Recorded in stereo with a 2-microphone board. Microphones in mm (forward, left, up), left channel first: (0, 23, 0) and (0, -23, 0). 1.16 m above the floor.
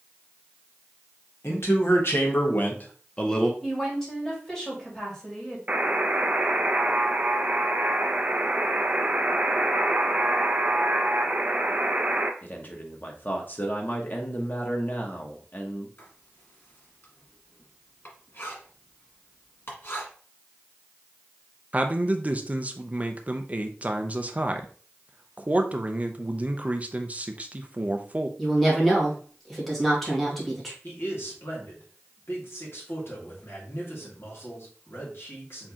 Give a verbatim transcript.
Into her chamber went a little. He went in an official capacity. It entered into my thoughts that I might end the matter now, and... Adding the distance would make them eight times as high. Quartering it would increase them sixty-four-fold. You will never know if it does not turn out to be the truth. He is splendid. Big six-footer with magnificent muscles, red cheeks, and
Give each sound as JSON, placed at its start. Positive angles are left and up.
{"t": 1.4, "sound": "a man speaking", "side_deg": 75, "distance_m": 1.5}
{"t": 3.6, "sound": "a woman speaking", "side_deg": 15, "distance_m": 2.5}
{"t": 5.7, "sound": "a buzzer", "side_deg": -30, "distance_m": 0.5}
{"t": 12.4, "sound": "a man speaking", "side_deg": 40, "distance_m": 1.0}
{"t": 16.0, "sound": "writing", "side_deg": 55, "distance_m": 1.8}
{"t": 21.7, "sound": "a man speaking", "side_deg": -30, "distance_m": 0.6}
{"t": 28.4, "sound": "a woman speaking", "side_deg": 5, "distance_m": 2.0}
{"t": 30.8, "sound": "a man speaking", "side_deg": 65, "distance_m": 2.5}